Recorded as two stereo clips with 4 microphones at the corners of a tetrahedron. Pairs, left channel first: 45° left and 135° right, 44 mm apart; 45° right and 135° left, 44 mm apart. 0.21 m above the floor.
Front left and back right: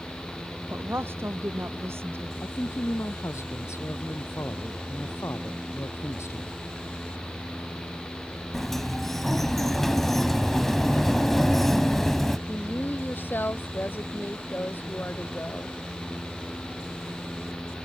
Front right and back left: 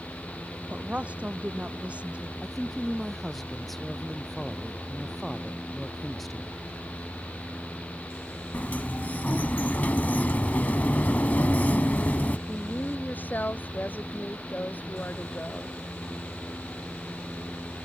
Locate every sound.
0.7 s a woman speaking: 165° right
2.4 s a woman speaking: 45° left
8.5 s a sliding door: 35° right
12.5 s a woman speaking: 5° left